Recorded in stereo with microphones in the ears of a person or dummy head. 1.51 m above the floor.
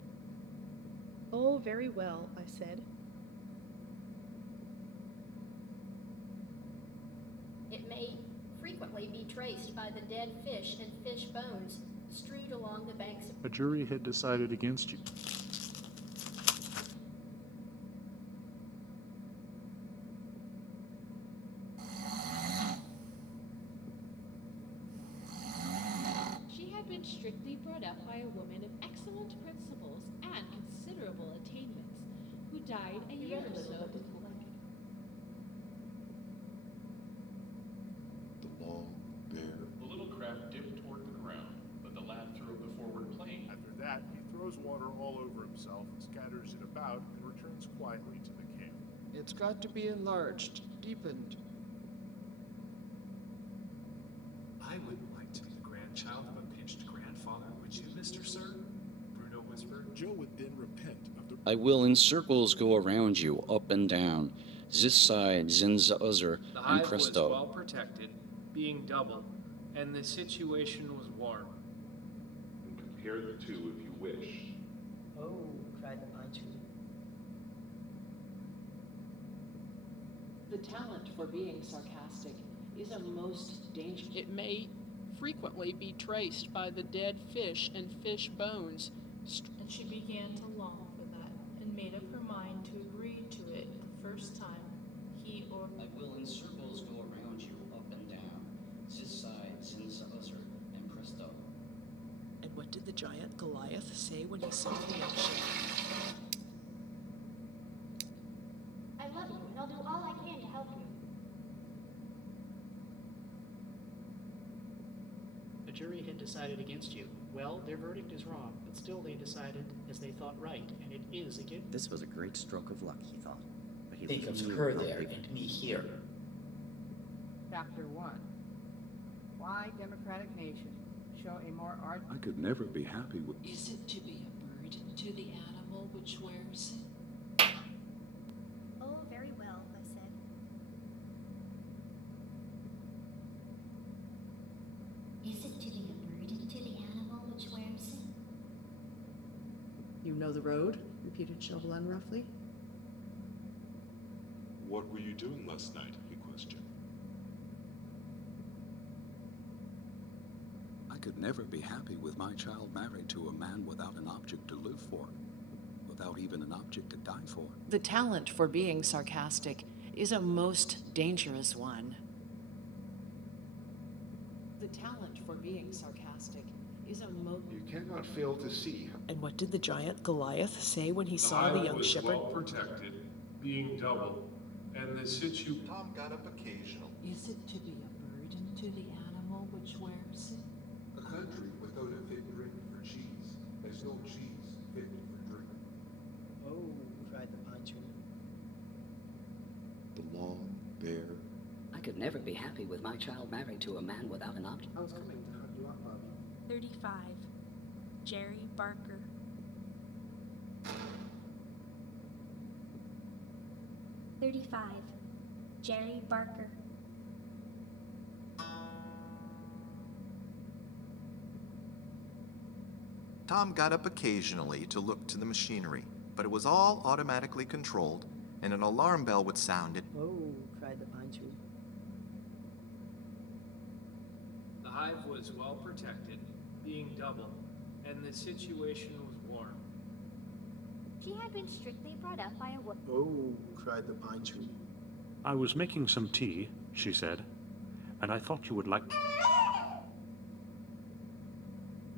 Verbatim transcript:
"Oh, very well," I said. It may frequently be traced by the dead fish and fish bones strewed along the banks of... A jury had decided against you. She had been strictly brought up by a woman of excellent principles and considerable attainments, who died a year or so before. Water all over himself, scatters it about, and returns quietly to the camp. It's got to be enlarged, deepened. I wouldn't like to be the grandchild of a pinched grandfather, would you, Mister Sir? Bruno whispered. Joe would then repent of the... I will in circles go around you, up and down, this side, then the other, and presto. The hive was well protected, being double, and the situation was warm. And compare the two if you wish. Oh, cried the pine tree. The talent for being sarcastic is a most dangerous... It may frequently be traced by the dead fish and fish bones. And she began to long for that, and made up her mind to agree to it the first time he or... I will in circles go around you, up and down, this side, then the other, and presto. And what did the giant Goliath say when he saw the young shepherd? I love you, and I'll do all I can to help you. The jury had decided against you. Well, their verdict is wrong, but still they decided as they thought right, and it is against... This was a great stroke of luck, he thought. But he Think of her there and me here. Chapter one. Why democratic nations show a more art... I could never be happy with... Is it to be a burden to the animal which wears it? Oh, very well, I said. Is it to be a burden to the animal which wears it? You know the road? Repeated Chauvelin roughly. What were you doing last night? He questioned. I could never be happy with my child married to a man without an object to live for, without even an object to die for. The talent for being sarcastic is a most dangerous one. The talent for being sarcastic is a most... You cannot fail to see. And what did the giant Goliath say when he the saw the young was shepherd? Well protected, being double, and the situ... Tom got up occasional. Is it to be a burden to the animal which wears it? A country without a fit drink for cheese has no cheese fit for drink. Oh, cried the pine tree. The long, bare... I could never be happy with my child married to a man without an object. I was coming to hug you up, Bobby. thirty-five. Jerry Barker. thirty-five. Jerry Barker. Tom got up occasionally to look to the machinery, but it was all automatically controlled, and an alarm bell would sound it. Oh, cried the pine tree. The hive was well protected, being double, and the situation was warm. She had been strictly brought up by a woman. Oh, cried the pine tree. I was making some tea, she said, and I thought you would like...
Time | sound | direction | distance
1.3 | a woman speaking | 45° right (ahead or behind) | 0.6 m
7.7 | a woman speaking | 20° left (ahead or behind) | 5 m
13.4 | a man speaking | 20° right (ahead or behind) | 0.7 m
15.1 | sawing | 60° left (ahead or behind) | 0.9 m
21.8 | snoring | 50° right (ahead or behind) | 1.0 m
26.5 | a woman speaking | 45° left (ahead or behind) | 1.8 m
33.2 | a woman speaking | 15° left (ahead or behind) | 6 m
38.4 | a man speaking | 40° left (ahead or behind) | 2 m
39.8 | a man speaking | 5° right (ahead or behind) | 9 m
43.5 | a man speaking | 45° left (ahead or behind) | 1.4 m
49.1 | a woman speaking | 60° right (ahead or behind) | 1.5 m
54.6 | a man speaking | 85° left | 6.5 m
60.0 | a man speaking | 45° left (ahead or behind) | 1.0 m
61.5 | a man speaking | 30° right (ahead or behind) | 0.5 m
66.5 | a man speaking | 70° right (ahead or behind) | 2 m
72.6 | a man speaking | 5° right (ahead or behind) | 5 m
75.1 | a man speaking | 15° left (ahead or behind) | 7 m
80.5 | a woman speaking | 5° left (ahead or behind) | 4 m
84.1 | a woman speaking | 30° left (ahead or behind) | 0.8 m
89.6 | a woman speaking | 45° left (ahead or behind) | 3 m
95.8 | a man speaking | 45° left (ahead or behind) | 8.5 m
102.4 | a woman speaking | 60° right (ahead or behind) | 1.3 m
104.4 | a toilet flushing | 45° right (ahead or behind) | 3 m
106.3 | scissors | 65° right (ahead or behind) | 0.5 m
109.0 | a woman speaking | 15° right (ahead or behind) | 5 m
115.7 | a man speaking | centre (ahead or behind) | 4.5 m
121.7 | a man speaking | 60° right (ahead or behind) | 0.6 m
124.1 | a man speaking | 25° left (ahead or behind) | 5 m
127.5 | a man speaking | 15° left (ahead or behind) | 1.4 m
132.1 | a man speaking | 10° right (ahead or behind) | 0.6 m
133.4 | a woman speaking | 40° left (ahead or behind) | 4 m
137.4 | a clap | 25° right (ahead or behind) | 1.0 m
138.8 | a woman speaking | 60° left (ahead or behind) | 2.5 m
145.2 | a woman speaking | centre (ahead or behind) | 8 m
150.0 | a woman speaking | 80° left | 1.3 m
154.6 | a man speaking | 40° left (ahead or behind) | 3 m
160.9 | a man speaking | 80° left | 0.6 m
167.7 | a woman speaking | 45° right (ahead or behind) | 0.7 m
174.6 | a woman speaking | 40° left (ahead or behind) | 1.9 m
177.5 | a man speaking | 5° right (ahead or behind) | 4.5 m
179.1 | a woman speaking | 30° left (ahead or behind) | 1.1 m
181.2 | a man speaking | 60° left (ahead or behind) | 8.5 m
185.7 | a man speaking | 10° right (ahead or behind) | 6 m
187.0 | a woman speaking | 25° left (ahead or behind) | 1.6 m
190.9 | a man speaking | 70° left (ahead or behind) | 5 m
196.4 | a man speaking | 50° left (ahead or behind) | 2.5 m
200.0 | a man speaking | 40° right (ahead or behind) | 1.6 m
201.7 | a man speaking | 10° left (ahead or behind) | 2 m
204.8 | a man speaking | 75° left (ahead or behind) | 3.5 m
206.5 | a woman speaking | 65° left (ahead or behind) | 0.8 m
210.6 | an explosion | 60° right (ahead or behind) | 1.7 m
214.2 | a woman speaking | 80° right | 1.5 m
218.4 | a guitar | 85° left | 9.5 m
223.3 | a man speaking | 65° left (ahead or behind) | 0.8 m
229.9 | a man speaking | 55° right (ahead or behind) | 0.6 m
234.6 | a man speaking | 85° left | 5 m
241.0 | a woman speaking | 10° left (ahead or behind) | 1.8 m
242.8 | a man speaking | 85° right | 2.0 m
245.2 | a man speaking | 10° right (ahead or behind) | 0.6 m
248.9 | a baby crying | 75° left (ahead or behind) | 8 m